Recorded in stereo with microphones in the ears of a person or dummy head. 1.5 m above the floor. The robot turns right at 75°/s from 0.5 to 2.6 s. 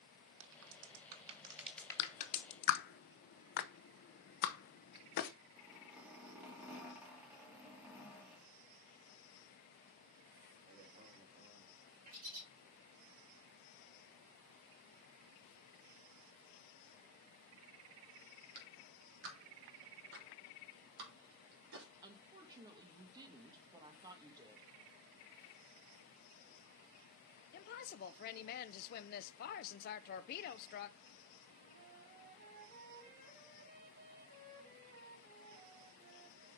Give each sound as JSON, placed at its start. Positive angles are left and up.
{"t": 0.4, "sound": "a crack", "side_deg": -85, "distance_m": 1.3}
{"t": 2.0, "sound": "a clap", "side_deg": 65, "distance_m": 0.9}
{"t": 5.6, "sound": "a zipper", "side_deg": -10, "distance_m": 2.5}
{"t": 10.7, "sound": "a man speaking", "side_deg": -50, "distance_m": 3.0}
{"t": 12.1, "sound": "a bird", "side_deg": -40, "distance_m": 3.5}
{"t": 18.6, "sound": "a clap", "side_deg": -60, "distance_m": 3.5}
{"t": 22.0, "sound": "a woman speaking", "side_deg": -25, "distance_m": 1.4}
{"t": 27.5, "sound": "a woman speaking", "side_deg": 45, "distance_m": 0.7}
{"t": 31.5, "sound": "a flute", "side_deg": -60, "distance_m": 5.0}